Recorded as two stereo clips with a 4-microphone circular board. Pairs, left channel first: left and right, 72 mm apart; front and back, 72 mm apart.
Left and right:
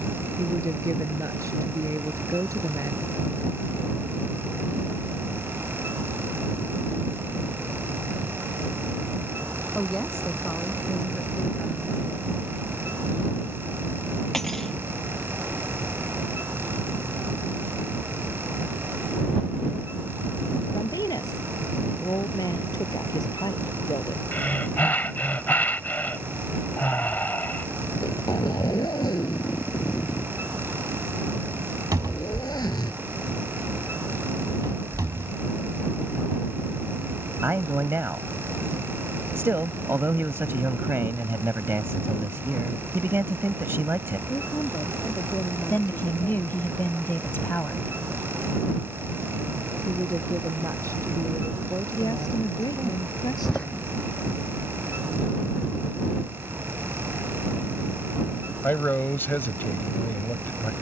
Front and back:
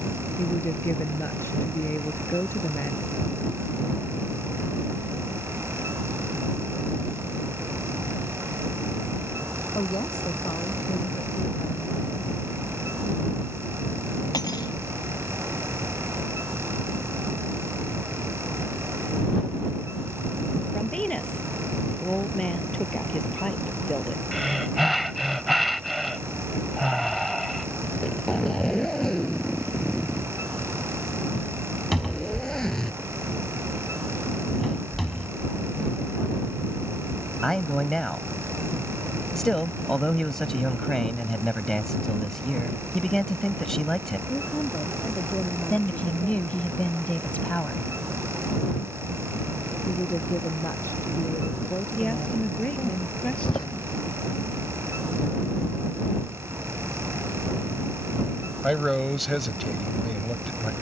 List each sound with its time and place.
0.4 s a woman speaking: 50° right
9.8 s a woman speaking: 10° left
14.3 s cutlery clinking: 5° left
20.7 s a woman speaking: 75° left
24.3 s breathing: 90° left
27.8 s a zipper: 80° left
31.9 s a cupboard door: 90° right
37.4 s a man speaking: 80° right
44.3 s a woman speaking: 55° left
45.7 s a woman speaking: 55° left
49.9 s a woman speaking: 50° right
52.0 s a woman speaking: 70° left
53.5 s a door slam: 15° left
58.6 s a man speaking: 90° left